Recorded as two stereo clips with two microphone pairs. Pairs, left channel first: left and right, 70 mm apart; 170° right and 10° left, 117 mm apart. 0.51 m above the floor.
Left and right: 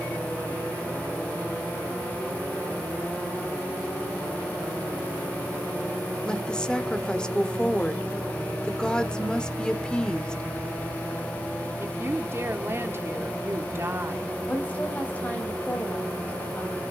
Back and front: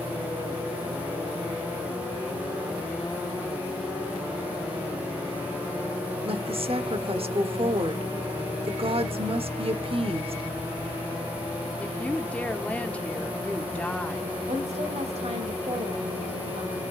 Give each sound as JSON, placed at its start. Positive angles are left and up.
{"t": 6.2, "sound": "a woman speaking", "azimuth_deg": 15, "distance_m": 1.1}
{"t": 11.8, "sound": "a woman speaking", "azimuth_deg": -100, "distance_m": 1.4}
{"t": 14.5, "sound": "a woman speaking", "azimuth_deg": 25, "distance_m": 3.5}